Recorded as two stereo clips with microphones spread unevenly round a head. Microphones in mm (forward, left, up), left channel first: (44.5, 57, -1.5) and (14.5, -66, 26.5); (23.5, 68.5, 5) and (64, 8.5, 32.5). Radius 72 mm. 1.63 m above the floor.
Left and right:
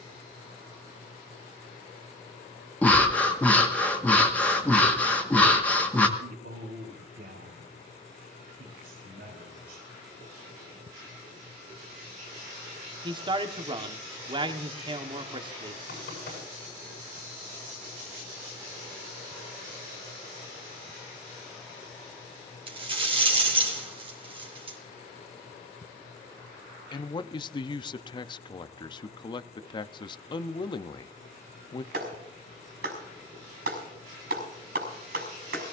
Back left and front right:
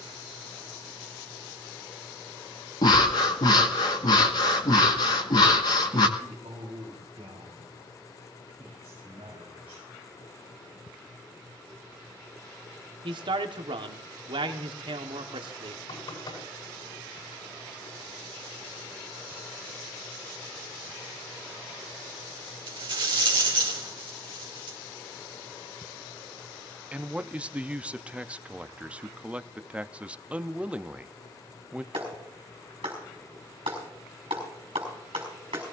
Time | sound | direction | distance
2.8 | breathing | 170° left | 1.1 m
6.2 | a man speaking | 110° right | 4 m
13.0 | a man speaking | 50° right | 1.3 m
15.9 | knocking | 110° left | 10 m
22.7 | a rattle | 60° right | 3 m
26.9 | a man speaking | 20° left | 0.6 m
31.9 | a clap | 100° right | 5.5 m